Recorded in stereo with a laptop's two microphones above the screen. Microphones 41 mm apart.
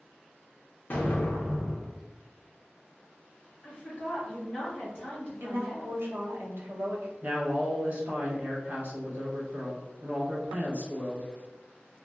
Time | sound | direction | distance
0.9 | an explosion | 50° left (ahead or behind) | 0.7 m
3.6 | a woman speaking | 30° left (ahead or behind) | 1.2 m
5.4 | a woman speaking | 60° right (ahead or behind) | 0.7 m
7.2 | a woman speaking | 35° right (ahead or behind) | 1.0 m